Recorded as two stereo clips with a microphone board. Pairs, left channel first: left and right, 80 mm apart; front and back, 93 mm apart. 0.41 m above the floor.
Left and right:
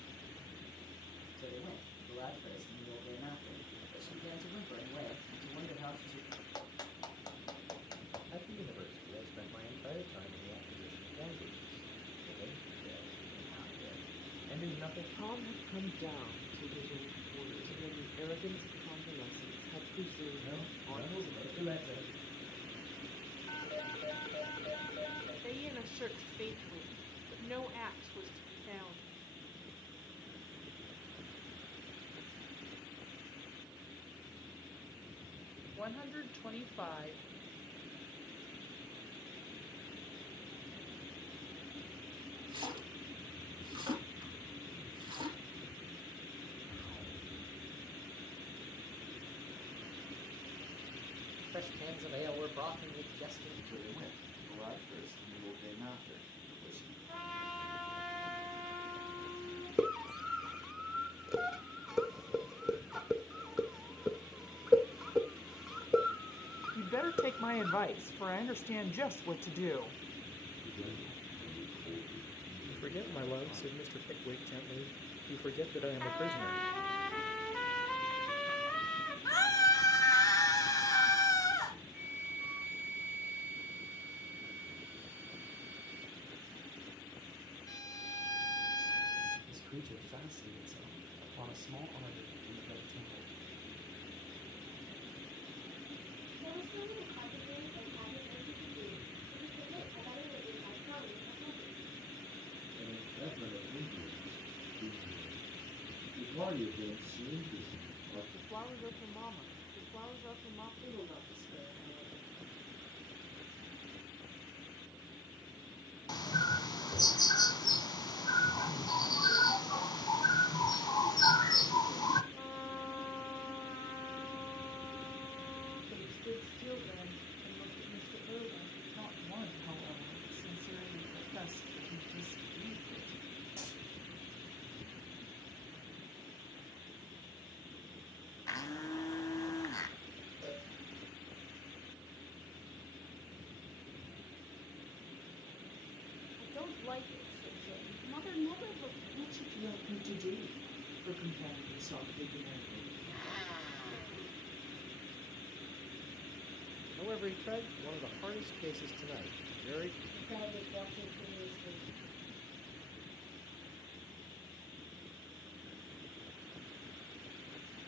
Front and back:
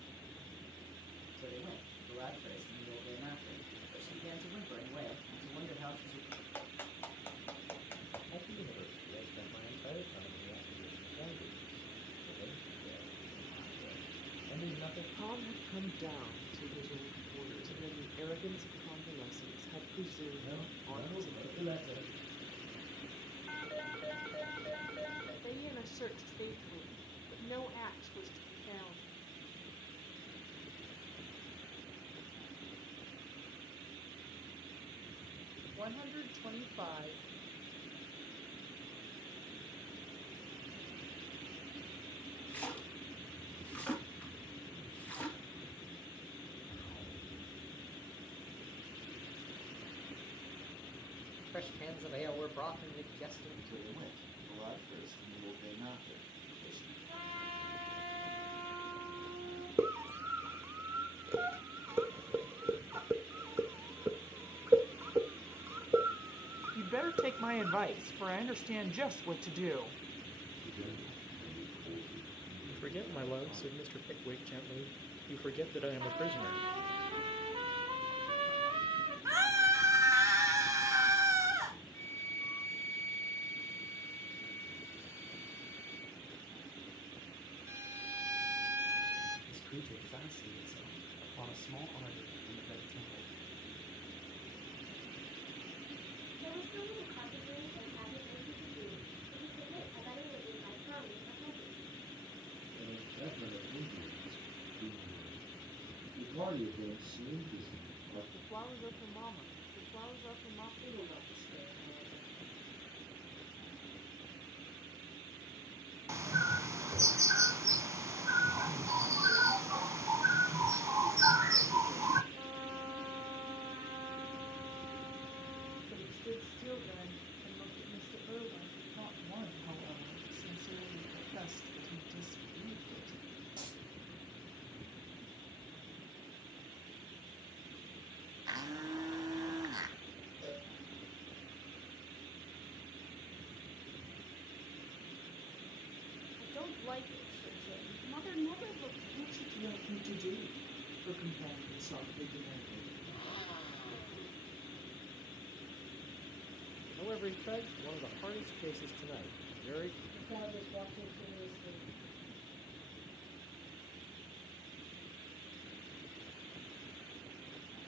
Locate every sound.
1.4 s a man speaking: 130° left, 3 m
6.3 s a clap: 65° left, 1.5 m
8.3 s a man speaking: straight ahead, 1.6 m
15.2 s a woman speaking: 105° left, 1.3 m
20.4 s a man speaking: 160° right, 2 m
23.5 s a phone ringing: 90° left, 2.5 m
25.4 s a woman speaking: 20° right, 1.6 m
35.8 s a woman speaking: 160° left, 1.4 m
42.5 s a splash: 75° right, 3.5 m
46.7 s an explosion: 15° left, 2 m
51.5 s a man speaking: 70° right, 1.5 m
53.6 s a man speaking: 150° right, 3 m
57.1 s a trumpet: 175° right, 4 m
59.8 s a scream: 165° right, 0.9 m
66.8 s a woman speaking: 110° left, 1.0 m
70.6 s a man speaking: 155° left, 3 m
72.6 s a man speaking: 70° left, 1.0 m
76.0 s a trumpet: 175° left, 1.8 m
79.2 s a scream: 130° left, 2.5 m
81.9 s a flute: 35° right, 0.9 m
87.7 s a violin: 120° left, 1.7 m
89.5 s a man speaking: 75° right, 3 m
96.4 s a woman speaking: 120° right, 4.5 m
102.8 s a man speaking: 150° right, 8.5 m
108.3 s a woman speaking: 30° left, 0.8 m
110.8 s a woman speaking: 150° right, 8 m
116.1 s a bird: 125° left, 0.6 m
122.3 s a trumpet: 145° left, 5.5 m
125.9 s a woman speaking: 75° left, 1.6 m
129.0 s a woman speaking: 150° right, 2 m
133.6 s a dropped coin: 150° right, 6 m
138.5 s a blender: 135° left, 1.2 m
140.4 s a cowbell: 140° right, 6.5 m
146.4 s a woman speaking: 70° left, 1.3 m
149.1 s a woman speaking: 130° right, 5 m
153.1 s a blender: 10° left, 1.3 m
157.0 s a man speaking: 10° right, 0.8 m
160.1 s a woman speaking: 155° right, 7.5 m